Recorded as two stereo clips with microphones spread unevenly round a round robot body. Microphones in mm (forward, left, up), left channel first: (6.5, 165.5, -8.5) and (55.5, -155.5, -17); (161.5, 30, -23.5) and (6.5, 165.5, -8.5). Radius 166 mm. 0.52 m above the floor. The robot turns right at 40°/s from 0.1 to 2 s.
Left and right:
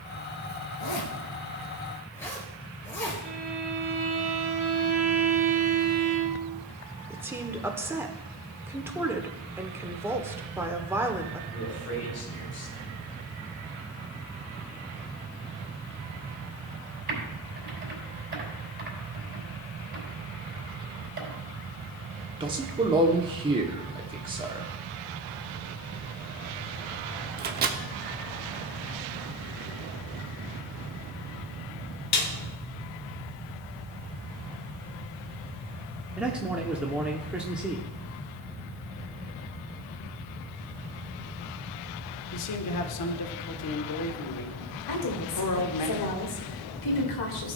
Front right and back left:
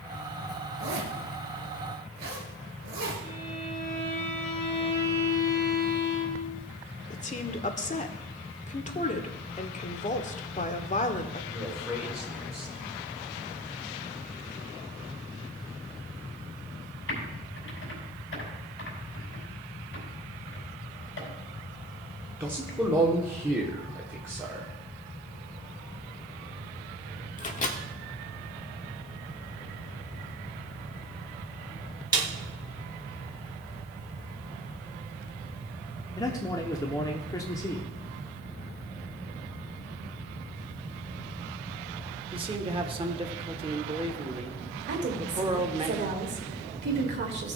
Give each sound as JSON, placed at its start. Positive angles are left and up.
{"t": 0.8, "sound": "a zipper", "azimuth_deg": 135, "distance_m": 2.0}
{"t": 3.2, "sound": "a violin", "azimuth_deg": -70, "distance_m": 1.6}
{"t": 7.1, "sound": "a woman speaking", "azimuth_deg": 0, "distance_m": 1.0}
{"t": 11.5, "sound": "a man speaking", "azimuth_deg": 50, "distance_m": 4.0}
{"t": 17.1, "sound": "typing on a keyboard", "azimuth_deg": -25, "distance_m": 4.5}
{"t": 22.4, "sound": "a man speaking", "azimuth_deg": -140, "distance_m": 0.8}
{"t": 27.4, "sound": "a microwave", "azimuth_deg": -40, "distance_m": 0.7}
{"t": 32.1, "sound": "a snare drum", "azimuth_deg": 70, "distance_m": 1.8}
{"t": 36.2, "sound": "a man speaking", "azimuth_deg": 0, "distance_m": 0.8}
{"t": 42.3, "sound": "a man speaking", "azimuth_deg": 75, "distance_m": 1.2}
{"t": 44.9, "sound": "a woman speaking", "azimuth_deg": 120, "distance_m": 1.9}